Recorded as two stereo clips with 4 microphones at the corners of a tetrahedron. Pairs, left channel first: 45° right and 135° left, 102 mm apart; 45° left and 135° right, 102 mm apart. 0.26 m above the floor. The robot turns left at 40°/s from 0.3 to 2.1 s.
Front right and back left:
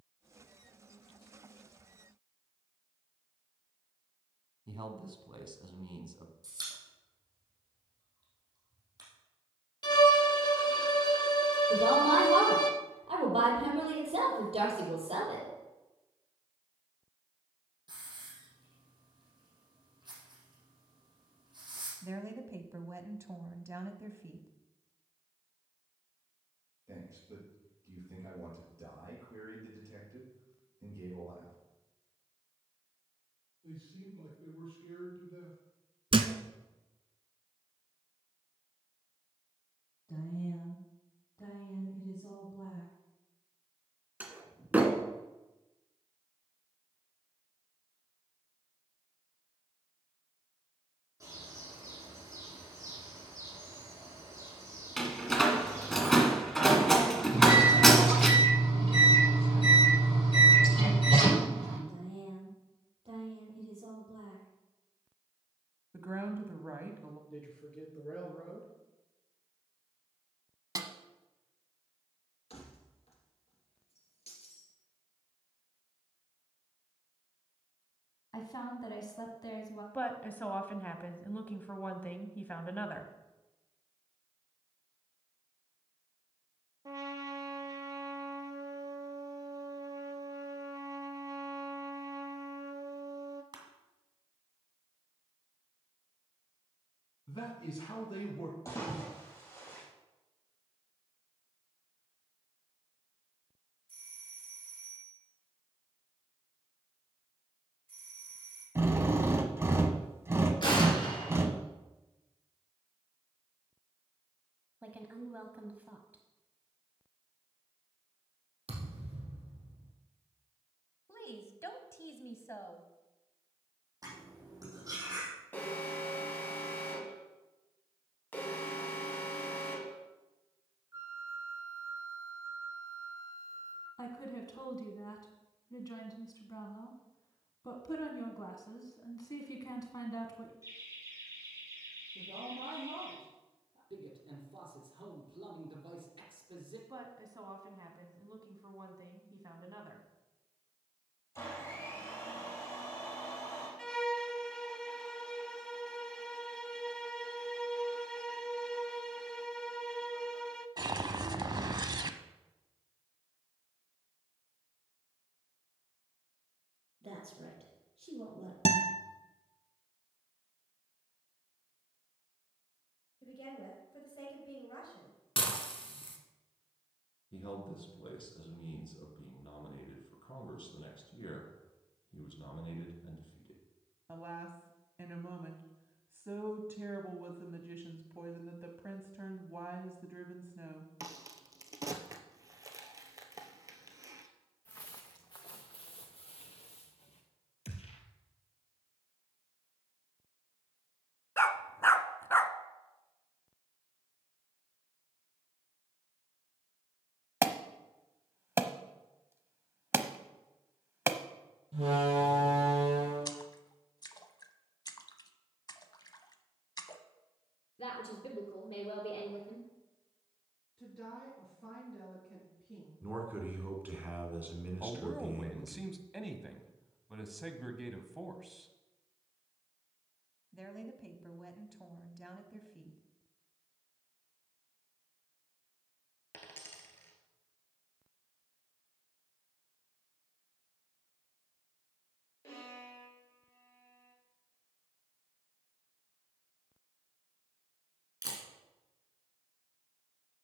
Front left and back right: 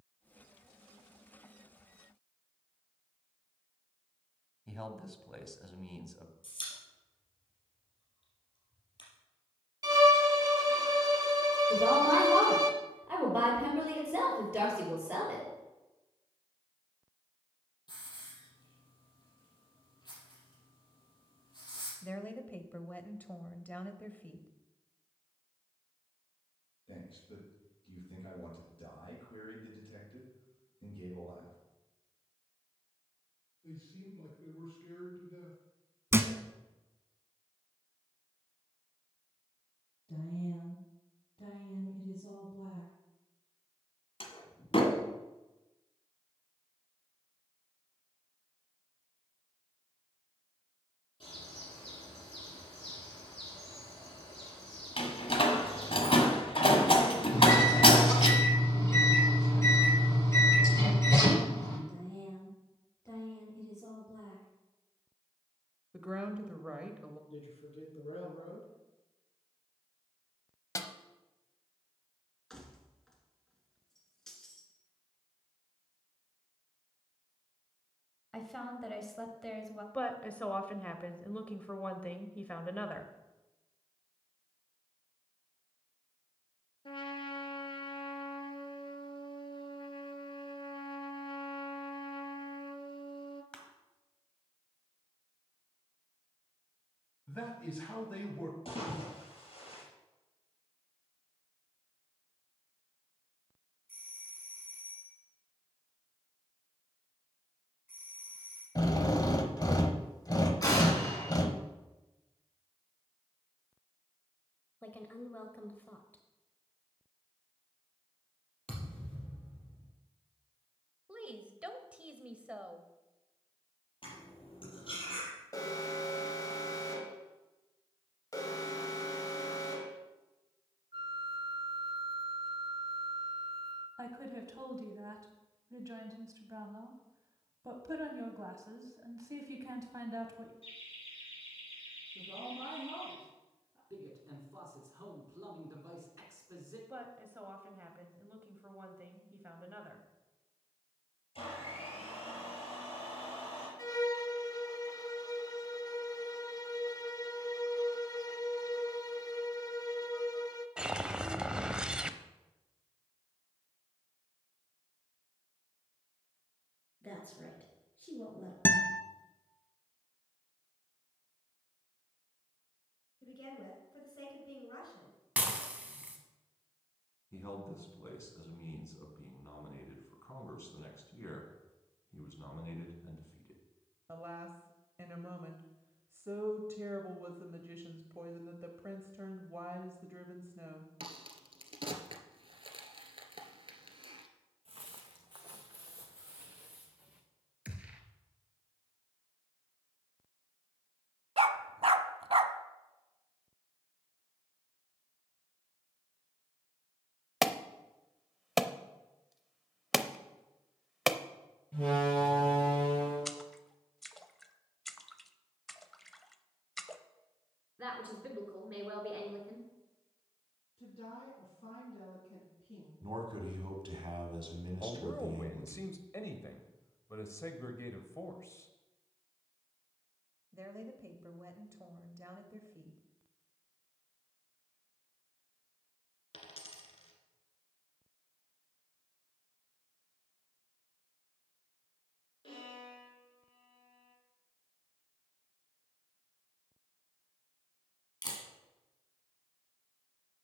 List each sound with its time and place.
4.7 s a man speaking: 130° left, 1.4 m
6.4 s a pop: 85° left, 3.5 m
9.8 s a violin: 85° right, 1.2 m
11.7 s a woman speaking: 150° left, 5.5 m
17.9 s a hiss: 90° left, 5 m
22.0 s a woman speaking: 105° left, 1.0 m
26.9 s a man speaking: 75° left, 6 m
33.6 s a man speaking: 100° left, 6.5 m
36.1 s a thud: 160° left, 0.8 m
40.1 s a woman speaking: 15° left, 5.5 m
44.2 s a door slam: 65° left, 1.6 m
51.2 s a bird: 75° left, 6.5 m
55.0 s a door slam: 40° left, 1.7 m
57.3 s a microwave: 105° left, 6.5 m
61.9 s a woman speaking: 105° left, 6 m
65.9 s a woman speaking: 155° left, 1.0 m
67.3 s a man speaking: 35° left, 3.5 m
70.8 s a snare drum: 95° left, 0.9 m
72.5 s keys jangling: 40° right, 2.5 m
78.3 s a woman speaking: 40° right, 1.2 m
79.9 s a woman speaking: 10° right, 1.0 m
86.8 s a trumpet: 80° left, 0.9 m
93.5 s crushing: 120° left, 2 m
97.3 s a man speaking: 20° right, 2 m
98.7 s a splash: 15° left, 6 m
103.9 s a doorbell: 160° left, 3 m
108.8 s a drill: 80° left, 0.9 m
110.6 s an explosion: 5° right, 3 m
114.8 s a woman speaking: 90° left, 1.0 m
118.7 s a thud: 125° left, 3.5 m
121.1 s a woman speaking: 70° right, 1.2 m
124.0 s cutlery clinking: 80° left, 4.5 m
125.5 s an alarm: 15° left, 2 m
130.9 s a flute: 165° right, 1.5 m
134.0 s a woman speaking: 85° right, 1.9 m
140.6 s laughter: 75° left, 5.5 m
142.2 s a woman speaking: 145° left, 4.5 m
143.9 s a man speaking: 165° left, 3.5 m
146.9 s a woman speaking: 165° left, 1.8 m
151.3 s a blender: 20° left, 6 m
153.8 s a violin: 35° left, 0.7 m
160.8 s a whoosh: 145° left, 0.7 m
167.0 s a woman speaking: 120° left, 4.5 m
168.7 s a guitar: 25° right, 0.8 m
173.2 s a woman speaking: straight ahead, 4 m
175.4 s dishes clattering: 60° right, 1.5 m
177.3 s a man speaking: 15° right, 2.5 m
184.1 s a woman speaking: straight behind, 1.0 m
191.0 s a crack: 170° right, 1.2 m
194.7 s footsteps: 105° right, 1.6 m; by 197.2 s 55° right, 2.5 m
197.7 s a gunshot: 60° right, 1.4 m
201.4 s a dog barking: 110° right, 0.6 m
207.4 s an alarm: 140° left, 0.6 m
211.7 s a door slam: 120° left, 4.5 m
213.2 s a splash: 40° right, 0.7 m
217.8 s a woman speaking: 65° right, 3 m
220.8 s a woman speaking: 40° left, 4.5 m
223.0 s a man speaking: 155° right, 2 m
224.8 s a man speaking: 45° left, 1.2 m
230.5 s a woman speaking: 135° right, 1.2 m
236.3 s a dropped coin: 25° left, 1.7 m
242.4 s a violin: 15° left, 4 m
248.2 s a camera shutter: 85° left, 3 m